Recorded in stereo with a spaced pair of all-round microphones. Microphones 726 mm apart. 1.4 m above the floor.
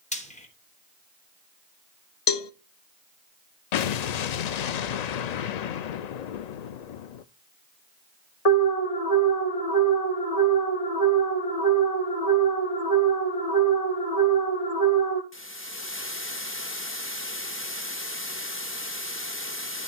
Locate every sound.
0.1 s frying: 10° left (ahead or behind), 1.2 m
2.3 s a cowbell: 40° left (ahead or behind), 0.5 m
3.7 s an explosion: 65° left (ahead or behind), 0.5 m
8.4 s an alarm: 55° left (ahead or behind), 1.2 m
15.3 s a hiss: 20° left (ahead or behind), 0.6 m